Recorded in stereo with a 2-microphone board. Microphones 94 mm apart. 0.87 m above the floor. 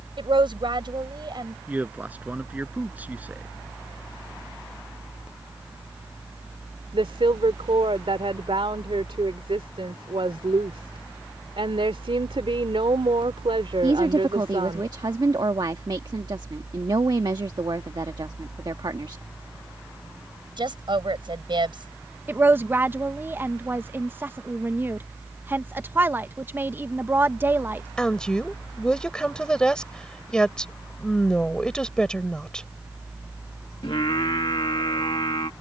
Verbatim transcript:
It rose gradually and... You have lost one of your boots, you say. The silver cord that had bound her to existence was loosed, and there seemed to be no more pleasure Ease or under difficulty the sun. With which husband or wife makes an adjustment in no way measures the worth of that adjustment for their partnership. Just over it, said Bibbs. It rose gradually and was incessantly renewed, hence a twilight which made even the broad daylight. And you? Will you come to the desk? Yet, no, it is better not.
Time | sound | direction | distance
0.2 | a woman speaking | 65° right (ahead or behind) | ?
1.7 | a man speaking | 15° right (ahead or behind) | ?
6.9 | a woman speaking | 75° right (ahead or behind) | ?
13.8 | a woman speaking | 50° right (ahead or behind) | ?
20.6 | a woman speaking | 60° right (ahead or behind) | ?
22.3 | a woman speaking | 25° right (ahead or behind) | ?
28.0 | a woman speaking | 10° left (ahead or behind) | ?
33.8 | singing | 60° left (ahead or behind) | ?